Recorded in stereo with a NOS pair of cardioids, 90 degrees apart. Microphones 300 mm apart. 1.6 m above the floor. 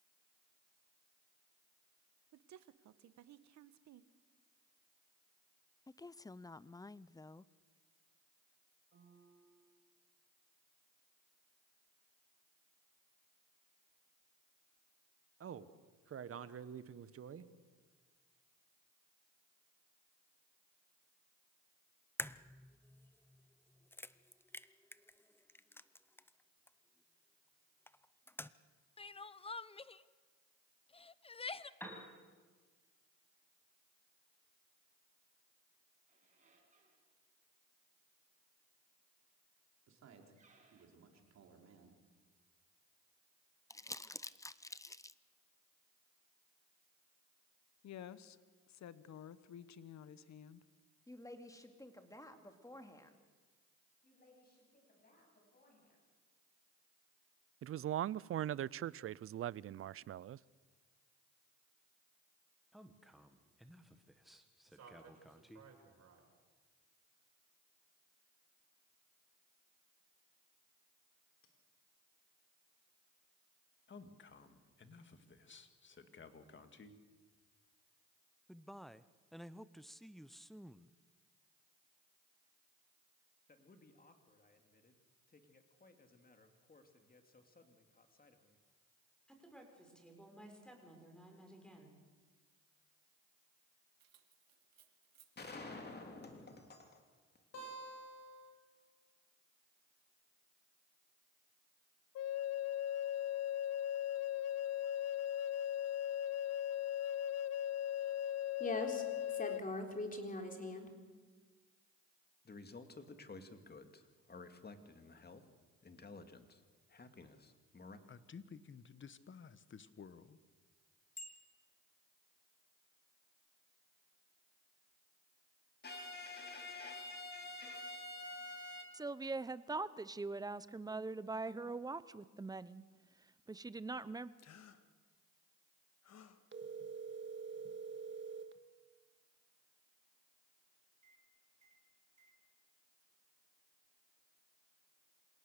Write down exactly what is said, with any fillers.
With difficulty, but he can speak. I guess he'll not mind, though. Oh, cried Andre, leaping with joy. Besides, he was a much taller man. Yes, said Garth, reaching out his hand. You ladies should think of that beforehand. You ladies should think of that beforehand. It was long before another church rate was levied in Marshmallows. Come, come, enough of this, said Cavalcanti. Come, come, enough of this, said Cavalcanti. Goodbye, and I hope to see you soon. That would be awkward, I admitted, taking it quite as a matter of course that he had so suddenly caught sight of me. At the breakfast table, my stepmother and I met again. Yes, said Garth, reaching out his hand. The results of the choice of goods are reflected in the health, intelligence, happiness, morality. I do begin to despise this world. Sylvia had thought that she would ask her mother to buy her a watch with the money, but she did not remember...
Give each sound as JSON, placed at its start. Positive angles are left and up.
{"t": 2.3, "sound": "a woman speaking", "azimuth_deg": -70, "distance_m": 1.2}
{"t": 5.9, "sound": "a woman speaking", "azimuth_deg": 10, "distance_m": 0.5}
{"t": 8.9, "sound": "a piano", "azimuth_deg": -40, "distance_m": 5.0}
{"t": 15.4, "sound": "a man speaking", "azimuth_deg": -50, "distance_m": 1.4}
{"t": 22.2, "sound": "a crack", "azimuth_deg": 5, "distance_m": 0.6}
{"t": 29.0, "sound": "crying", "azimuth_deg": 20, "distance_m": 0.6}
{"t": 31.8, "sound": "a piano", "azimuth_deg": 5, "distance_m": 5.5}
{"t": 36.1, "sound": "a squeak", "azimuth_deg": -25, "distance_m": 7.0}
{"t": 39.9, "sound": "a man speaking", "azimuth_deg": -60, "distance_m": 4.5}
{"t": 43.7, "sound": "crumpling", "azimuth_deg": 10, "distance_m": 0.6}
{"t": 47.8, "sound": "a woman speaking", "azimuth_deg": 65, "distance_m": 1.0}
{"t": 51.1, "sound": "a woman speaking", "azimuth_deg": 10, "distance_m": 2.5}
{"t": 54.0, "sound": "a woman speaking", "azimuth_deg": 30, "distance_m": 9.5}
{"t": 57.6, "sound": "a man speaking", "azimuth_deg": -50, "distance_m": 0.5}
{"t": 62.7, "sound": "a man speaking", "azimuth_deg": 0, "distance_m": 1.6}
{"t": 64.7, "sound": "a man speaking", "azimuth_deg": -55, "distance_m": 8.0}
{"t": 71.4, "sound": "a clink", "azimuth_deg": 70, "distance_m": 3.5}
{"t": 73.9, "sound": "a man speaking", "azimuth_deg": 40, "distance_m": 2.0}
{"t": 78.5, "sound": "a man speaking", "azimuth_deg": 0, "distance_m": 0.6}
{"t": 83.5, "sound": "a man speaking", "azimuth_deg": 30, "distance_m": 2.5}
{"t": 89.3, "sound": "a woman speaking", "azimuth_deg": 0, "distance_m": 6.5}
{"t": 94.0, "sound": "keys jangling", "azimuth_deg": -65, "distance_m": 2.0}
{"t": 95.4, "sound": "a gunshot", "azimuth_deg": 35, "distance_m": 3.0}
{"t": 97.5, "sound": "a guitar", "azimuth_deg": 55, "distance_m": 10.0}
{"t": 102.2, "sound": "a flute", "azimuth_deg": 60, "distance_m": 0.5}
{"t": 108.6, "sound": "a woman speaking", "azimuth_deg": 25, "distance_m": 4.0}
{"t": 112.5, "sound": "a man speaking", "azimuth_deg": 35, "distance_m": 2.0}
{"t": 118.1, "sound": "a man speaking", "azimuth_deg": 40, "distance_m": 1.1}
{"t": 121.2, "sound": "a bicycle bell", "azimuth_deg": 25, "distance_m": 3.5}
{"t": 125.8, "sound": "a violin", "azimuth_deg": 35, "distance_m": 4.0}
{"t": 128.9, "sound": "a woman speaking", "azimuth_deg": -15, "distance_m": 0.8}
{"t": 134.4, "sound": "a gasp", "azimuth_deg": 60, "distance_m": 1.5}
{"t": 136.5, "sound": "a phone ringing", "azimuth_deg": -40, "distance_m": 1.6}
{"t": 141.0, "sound": "a microwave", "azimuth_deg": -25, "distance_m": 6.5}